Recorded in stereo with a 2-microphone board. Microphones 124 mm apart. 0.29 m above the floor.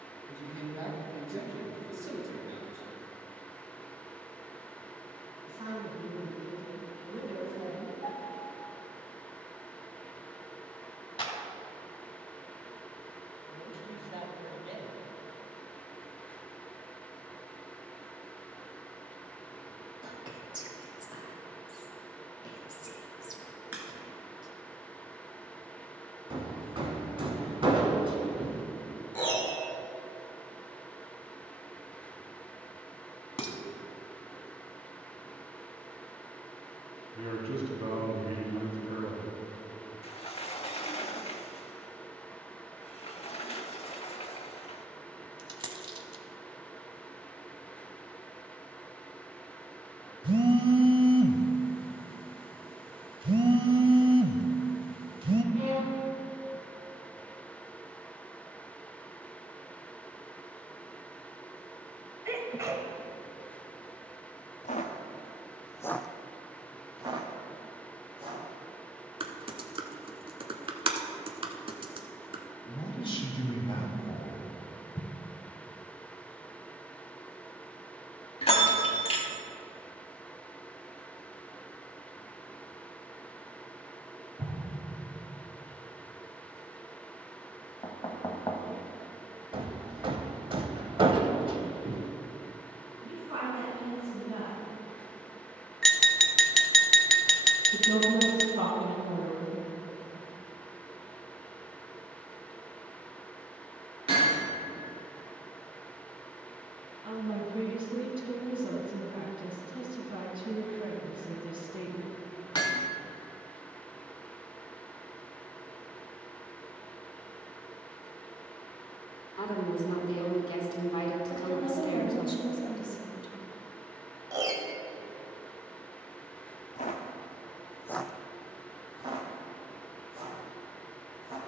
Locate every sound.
0.3 s a man speaking: 25° right (ahead or behind), 3.5 m
5.5 s a man speaking: 40° right (ahead or behind), 3.5 m
8.0 s a piano: 65° right (ahead or behind), 3 m
11.2 s a clap: 45° left (ahead or behind), 2 m
13.5 s a woman speaking: 45° right (ahead or behind), 1.7 m
20.0 s whispering: 35° right (ahead or behind), 1.7 m
23.7 s a crack: 20° right (ahead or behind), 1.7 m
26.3 s hammering: 45° right (ahead or behind), 1.5 m
29.1 s a piano: 20° left (ahead or behind), 2 m
33.4 s dishes clattering: 55° left (ahead or behind), 1.3 m
37.1 s a man speaking: 50° right (ahead or behind), 2 m
40.0 s a sliding door: 50° left (ahead or behind), 0.6 m
45.4 s a dropped coin: 40° right (ahead or behind), 0.8 m
50.2 s a phone buzzing: 45° right (ahead or behind), 0.5 m
55.5 s a violin: 60° right (ahead or behind), 3.5 m
62.2 s a sneeze: 25° right (ahead or behind), 1.2 m
64.6 s footsteps: 75° left (ahead or behind), 1.2 m; by 68.5 s 45° right (ahead or behind), 3 m
69.2 s typing on a keyboard: 45° right (ahead or behind), 0.9 m
72.7 s a man speaking: 40° left (ahead or behind), 1.8 m
75.0 s an explosion: 35° left (ahead or behind), 0.7 m
78.4 s a bell: 50° left (ahead or behind), 1.3 m
84.4 s an explosion: 75° right (ahead or behind), 2 m
87.8 s knocking: 40° left (ahead or behind), 1.0 m
89.5 s hammering: 45° right (ahead or behind), 0.6 m
93.0 s a woman speaking: 45° right (ahead or behind), 3 m
95.8 s tapping: 5° left (ahead or behind), 0.6 m
97.7 s a woman speaking: 65° right (ahead or behind), 3.5 m
104.1 s hammering: 50° right (ahead or behind), 3.5 m
107.0 s a woman speaking: 45° right (ahead or behind), 2 m
112.5 s hammering: 35° left (ahead or behind), 0.8 m
119.4 s a woman speaking: 40° left (ahead or behind), 2 m
121.3 s a woman speaking: 40° left (ahead or behind), 1.5 m
124.3 s a piano: 30° right (ahead or behind), 0.8 m
126.8 s footsteps: 75° left (ahead or behind), 1.3 m; by 131.4 s 45° right (ahead or behind), 4 m